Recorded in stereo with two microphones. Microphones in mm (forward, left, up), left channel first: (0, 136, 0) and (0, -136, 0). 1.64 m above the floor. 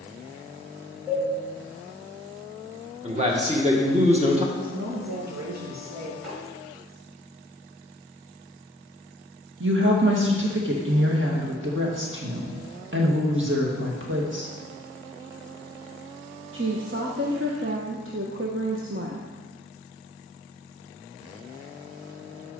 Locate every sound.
1.1 s a cowbell: 15° right (ahead or behind), 3 m
3.0 s a man speaking: 25° right (ahead or behind), 1.8 m
4.5 s a woman speaking: 80° right, 2.5 m
6.2 s tapping: centre (ahead or behind), 5 m
9.6 s a woman speaking: 45° right (ahead or behind), 1.9 m
16.5 s a woman speaking: 50° right (ahead or behind), 0.9 m